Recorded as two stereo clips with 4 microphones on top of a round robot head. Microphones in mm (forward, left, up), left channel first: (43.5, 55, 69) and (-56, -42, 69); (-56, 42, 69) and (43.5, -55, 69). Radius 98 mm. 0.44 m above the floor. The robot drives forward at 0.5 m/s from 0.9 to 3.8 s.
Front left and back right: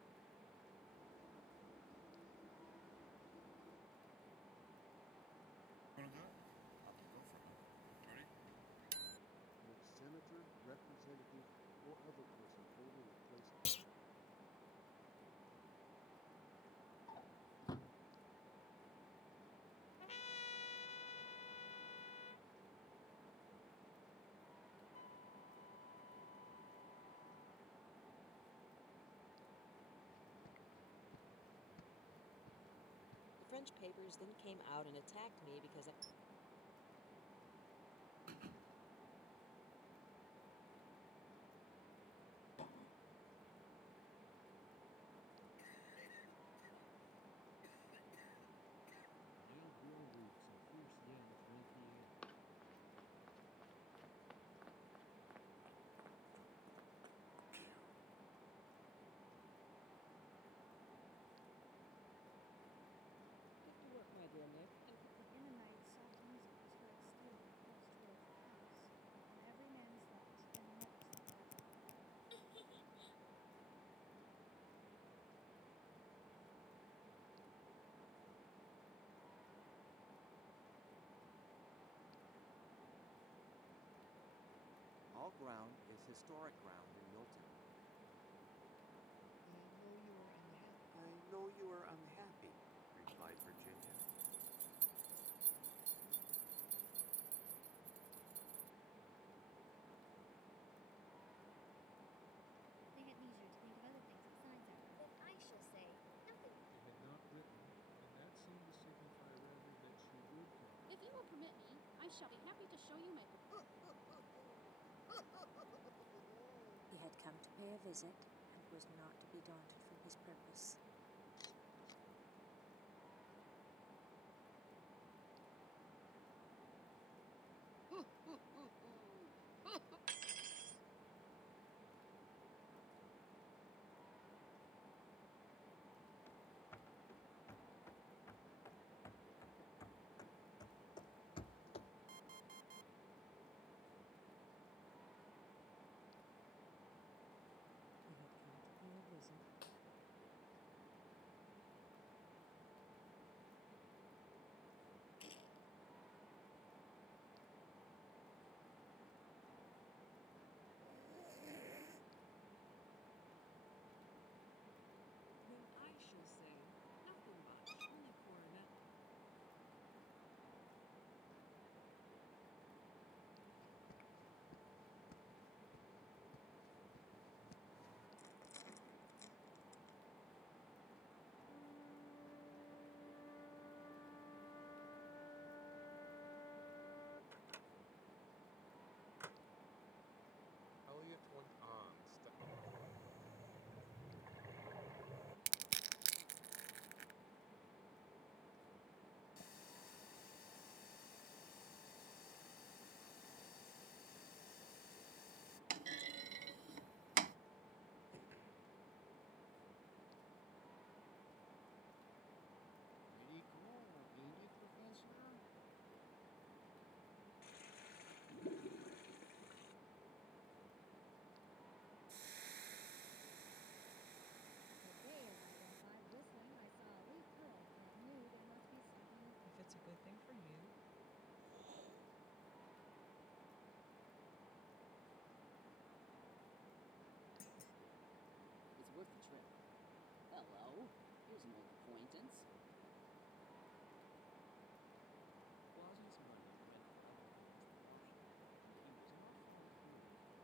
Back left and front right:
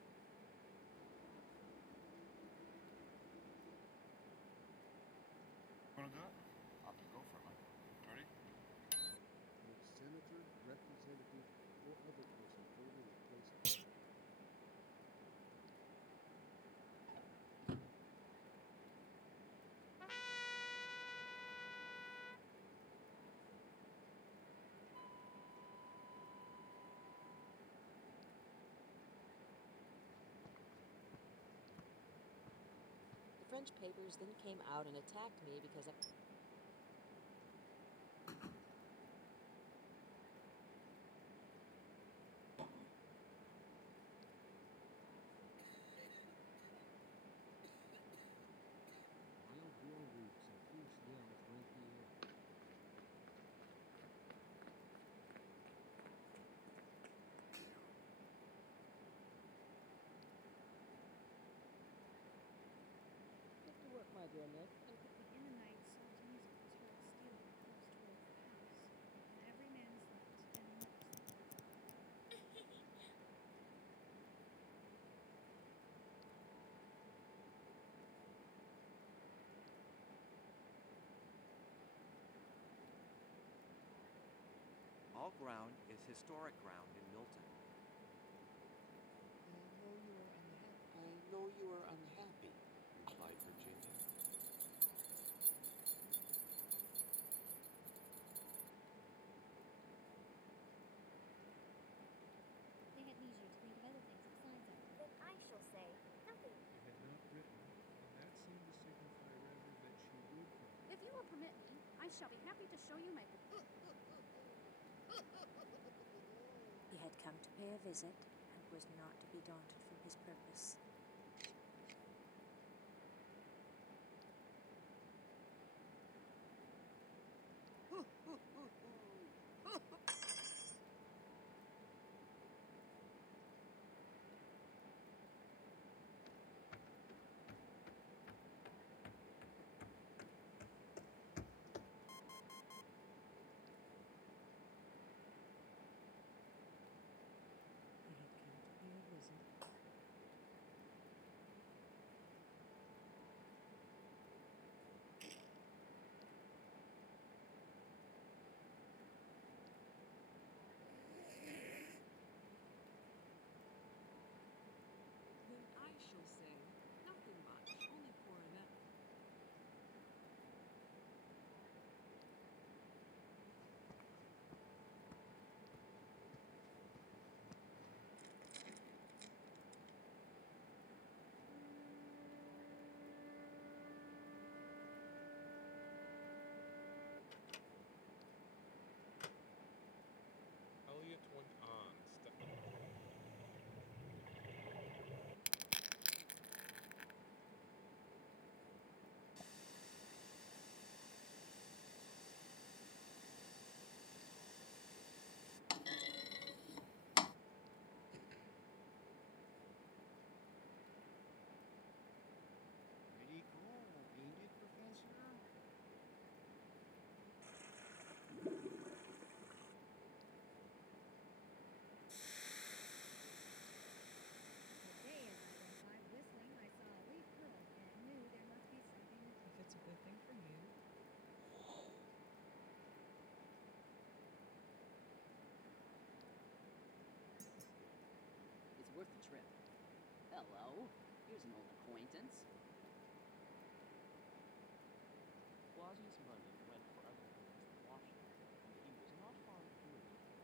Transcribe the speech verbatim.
Want to do it? I'll have to go for it. Ready? The senator, representative, or other person holding a place. The French papers then came out and attacked me because I... My dear Nick. The Mennonites sought music toward steel and cross toward the house, and every man's lot and not. All ground is historic ground in Milton. I know you are unhappy. I know you are unhappy. Replied Virginia. They had leisure to think of other things besides our work. But I shall say nothing. They had not written, and that seemed to signify rather that she would come. If you will permit me, I shall be happy to show you my... He had come to pay a visit, and was not to be daunted from his purpose. Shall say nothing much, only for Annette. Elliot went on. Pretty cool, ain't it, Professor? It's a good thing for me. It's worth the trip. Hello, here's an old acquaintance. Claudius Munding went farther than Washington, and he was not far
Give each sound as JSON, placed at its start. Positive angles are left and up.
{"t": 6.0, "sound": "a bicycle bell", "azimuth_deg": -125}
{"t": 9.6, "sound": "a man speaking", "azimuth_deg": -25}
{"t": 13.7, "sound": "a clunk", "azimuth_deg": -5}
{"t": 17.1, "sound": "a drawer", "azimuth_deg": -20}
{"t": 20.0, "sound": "a trumpet", "azimuth_deg": 50}
{"t": 24.9, "sound": "a flute", "azimuth_deg": 5}
{"t": 30.1, "sound": "footsteps", "azimuth_deg": 70}
{"t": 33.4, "sound": "a woman speaking", "azimuth_deg": 5}
{"t": 36.0, "sound": "a squeak", "azimuth_deg": -70}
{"t": 38.3, "sound": "a thud", "azimuth_deg": -155}
{"t": 42.6, "sound": "dishes clattering", "azimuth_deg": 0}
{"t": 45.6, "sound": "a cough", "azimuth_deg": 10}
{"t": 49.4, "sound": "a man speaking", "azimuth_deg": 15}
{"t": 52.2, "sound": "running footsteps", "azimuth_deg": -40}
{"t": 57.5, "sound": "whispering", "azimuth_deg": -85}
{"t": 63.6, "sound": "a man speaking", "azimuth_deg": 20}
{"t": 65.2, "sound": "a woman speaking", "azimuth_deg": -65}
{"t": 70.5, "sound": "tearing paper", "azimuth_deg": 75}
{"t": 72.3, "sound": "a giggle", "azimuth_deg": 100}
{"t": 85.1, "sound": "a man speaking", "azimuth_deg": -145}
{"t": 89.4, "sound": "a man speaking", "azimuth_deg": 80}
{"t": 90.9, "sound": "a man speaking", "azimuth_deg": -70}
{"t": 93.1, "sound": "a zipper", "azimuth_deg": -95}
{"t": 103.0, "sound": "a woman speaking", "azimuth_deg": -95}
{"t": 104.9, "sound": "a woman speaking", "azimuth_deg": 30}
{"t": 106.7, "sound": "a man speaking", "azimuth_deg": -15}
{"t": 110.9, "sound": "a woman speaking", "azimuth_deg": -165}
{"t": 113.5, "sound": "laughter", "azimuth_deg": 115}
{"t": 116.9, "sound": "a woman speaking", "azimuth_deg": 180}
{"t": 121.4, "sound": "a camera shutter", "azimuth_deg": -20}
{"t": 127.9, "sound": "laughter", "azimuth_deg": -70}
{"t": 130.1, "sound": "cutlery clinking", "azimuth_deg": -115}
{"t": 136.3, "sound": "running footsteps", "azimuth_deg": 120}
{"t": 142.1, "sound": "an alarm clock", "azimuth_deg": -155}
{"t": 148.1, "sound": "a woman speaking", "azimuth_deg": -65}
{"t": 149.6, "sound": "breaking glass", "azimuth_deg": 30}
{"t": 155.2, "sound": "a gunshot", "azimuth_deg": -10}
{"t": 160.8, "sound": "a zipper", "azimuth_deg": -65}
{"t": 165.4, "sound": "a woman speaking", "azimuth_deg": 85}
{"t": 167.7, "sound": "a squeak", "azimuth_deg": -45}
{"t": 173.5, "sound": "footsteps", "azimuth_deg": 70}
{"t": 178.2, "sound": "a rattle", "azimuth_deg": -25}
{"t": 181.4, "sound": "a flute", "azimuth_deg": -25}
{"t": 187.3, "sound": "a microwave", "azimuth_deg": 155}
{"t": 190.9, "sound": "a man speaking", "azimuth_deg": 165}
{"t": 192.4, "sound": "breathing", "azimuth_deg": -70}
{"t": 195.5, "sound": "crushing", "azimuth_deg": -125}
{"t": 199.4, "sound": "a running tap", "azimuth_deg": 50}
{"t": 205.7, "sound": "a clunk", "azimuth_deg": -170}
{"t": 208.1, "sound": "a whoosh", "azimuth_deg": -60}
{"t": 213.1, "sound": "a man speaking", "azimuth_deg": 95}
{"t": 217.4, "sound": "a toilet flushing", "azimuth_deg": 30}
{"t": 222.1, "sound": "frying", "azimuth_deg": -140}
{"t": 224.8, "sound": "a woman speaking", "azimuth_deg": -75}
{"t": 229.4, "sound": "a woman speaking", "azimuth_deg": -45}
{"t": 231.4, "sound": "a whoosh", "azimuth_deg": -100}
{"t": 237.4, "sound": "a clunk", "azimuth_deg": 20}
{"t": 238.8, "sound": "a man speaking", "azimuth_deg": -125}
{"t": 245.8, "sound": "a woman speaking", "azimuth_deg": 40}